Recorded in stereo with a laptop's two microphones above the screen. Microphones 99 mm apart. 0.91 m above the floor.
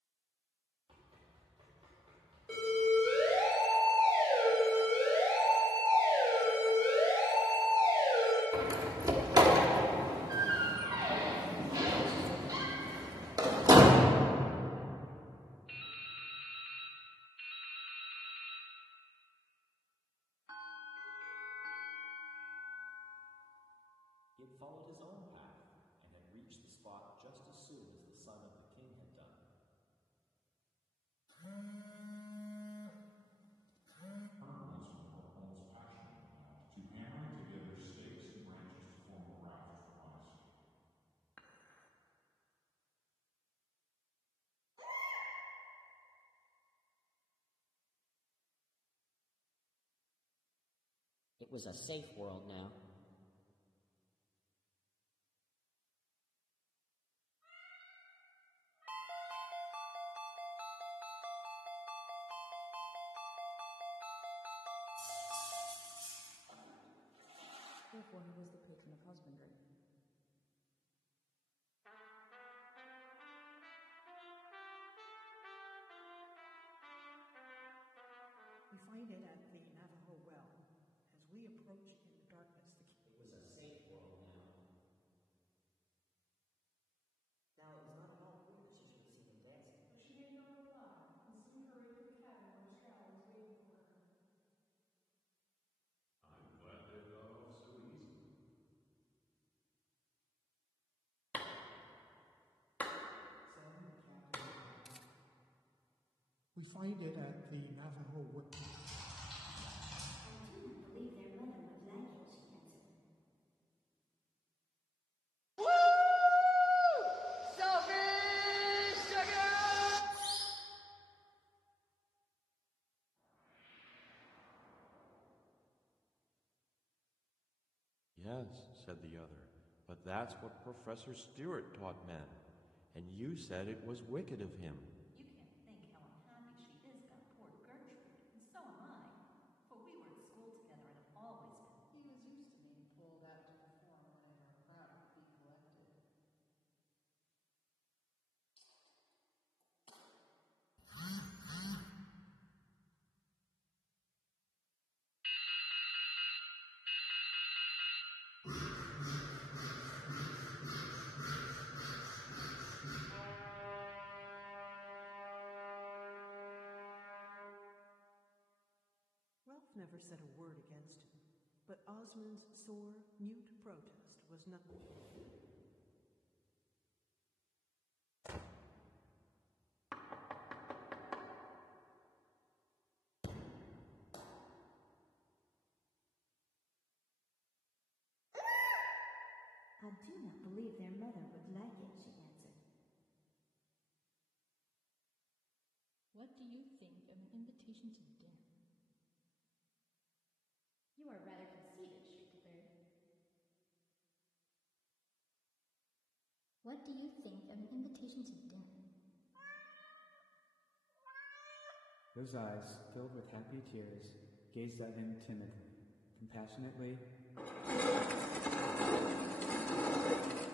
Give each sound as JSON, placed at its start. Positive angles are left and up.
{"t": 0.9, "sound": "running footsteps", "side_deg": -65, "distance_m": 6.0}
{"t": 2.5, "sound": "a siren", "side_deg": 0, "distance_m": 5.5}
{"t": 8.5, "sound": "a door slam", "side_deg": -40, "distance_m": 1.1}
{"t": 15.7, "sound": "dripping", "side_deg": 0, "distance_m": 1.2}
{"t": 20.5, "sound": "a bell", "side_deg": -40, "distance_m": 1.7}
{"t": 24.4, "sound": "a man speaking", "side_deg": -75, "distance_m": 1.1}
{"t": 31.3, "sound": "a phone buzzing", "side_deg": 45, "distance_m": 0.7}
{"t": 34.4, "sound": "a man speaking", "side_deg": -75, "distance_m": 4.5}
{"t": 41.4, "sound": "dishes clattering", "side_deg": 20, "distance_m": 0.8}
{"t": 44.8, "sound": "a baby crying", "side_deg": -55, "distance_m": 3.5}
{"t": 51.4, "sound": "a man speaking", "side_deg": 55, "distance_m": 0.6}
{"t": 57.4, "sound": "a cat meowing", "side_deg": -10, "distance_m": 5.0}
{"t": 58.9, "sound": "a ringtone", "side_deg": -15, "distance_m": 0.6}
{"t": 65.0, "sound": "cutlery clinking", "side_deg": -55, "distance_m": 4.0}
{"t": 66.5, "sound": "a toilet flushing", "side_deg": -85, "distance_m": 1.2}
{"t": 67.9, "sound": "a woman speaking", "side_deg": 35, "distance_m": 0.9}
{"t": 71.8, "sound": "a trumpet", "side_deg": 0, "distance_m": 1.8}
{"t": 78.7, "sound": "a man speaking", "side_deg": -25, "distance_m": 1.3}
{"t": 83.0, "sound": "a man speaking", "side_deg": -30, "distance_m": 2.5}
{"t": 87.6, "sound": "a man speaking", "side_deg": -45, "distance_m": 3.0}
{"t": 89.9, "sound": "a woman speaking", "side_deg": 20, "distance_m": 5.0}
{"t": 96.2, "sound": "a man speaking", "side_deg": 0, "distance_m": 4.0}
{"t": 101.3, "sound": "a clap", "side_deg": 15, "distance_m": 1.1}
{"t": 103.5, "sound": "a man speaking", "side_deg": -75, "distance_m": 4.0}
{"t": 104.8, "sound": "a camera shutter", "side_deg": 5, "distance_m": 0.8}
{"t": 106.6, "sound": "a man speaking", "side_deg": -55, "distance_m": 0.8}
{"t": 108.5, "sound": "typing on a keyboard", "side_deg": 0, "distance_m": 4.0}
{"t": 110.2, "sound": "a woman speaking", "side_deg": -15, "distance_m": 3.5}
{"t": 115.6, "sound": "a shout", "side_deg": -5, "distance_m": 0.7}
{"t": 120.1, "sound": "a siren", "side_deg": -50, "distance_m": 5.0}
{"t": 123.2, "sound": "a whoosh", "side_deg": 15, "distance_m": 4.5}
{"t": 128.2, "sound": "a man speaking", "side_deg": -10, "distance_m": 0.5}
{"t": 135.2, "sound": "a woman speaking", "side_deg": -10, "distance_m": 2.5}
{"t": 141.9, "sound": "a woman speaking", "side_deg": 60, "distance_m": 2.5}
{"t": 148.6, "sound": "a dropped coin", "side_deg": 75, "distance_m": 2.5}
{"t": 150.8, "sound": "a phone buzzing", "side_deg": 45, "distance_m": 0.5}
{"t": 155.2, "sound": "dripping", "side_deg": -15, "distance_m": 1.4}
{"t": 158.4, "sound": "breathing", "side_deg": 35, "distance_m": 3.5}
{"t": 163.1, "sound": "a trumpet", "side_deg": -10, "distance_m": 3.0}
{"t": 169.5, "sound": "a woman speaking", "side_deg": -20, "distance_m": 0.6}
{"t": 174.7, "sound": "a zipper", "side_deg": -75, "distance_m": 5.0}
{"t": 178.2, "sound": "a gunshot", "side_deg": -25, "distance_m": 0.6}
{"t": 179.9, "sound": "knocking", "side_deg": -5, "distance_m": 1.4}
{"t": 183.2, "sound": "an explosion", "side_deg": 75, "distance_m": 1.7}
{"t": 188.3, "sound": "a baby crying", "side_deg": -35, "distance_m": 1.8}
{"t": 189.8, "sound": "a woman speaking", "side_deg": 25, "distance_m": 1.0}
{"t": 196.1, "sound": "a woman speaking", "side_deg": -70, "distance_m": 0.8}
{"t": 201.0, "sound": "a woman speaking", "side_deg": 10, "distance_m": 0.9}
{"t": 206.6, "sound": "a woman speaking", "side_deg": 40, "distance_m": 0.9}
{"t": 209.3, "sound": "a cat meowing", "side_deg": -35, "distance_m": 0.9}
{"t": 212.2, "sound": "a man speaking", "side_deg": 70, "distance_m": 0.6}
{"t": 217.4, "sound": "crushing", "side_deg": 20, "distance_m": 0.8}